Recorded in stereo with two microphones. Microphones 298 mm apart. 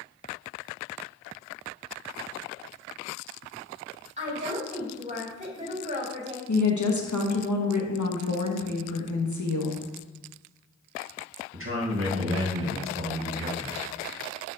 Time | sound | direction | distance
4.2 | a woman speaking | 20° right (ahead or behind) | 3 m
6.5 | a woman speaking | 75° left (ahead or behind) | 1.7 m
11.5 | a man speaking | 45° right (ahead or behind) | 2 m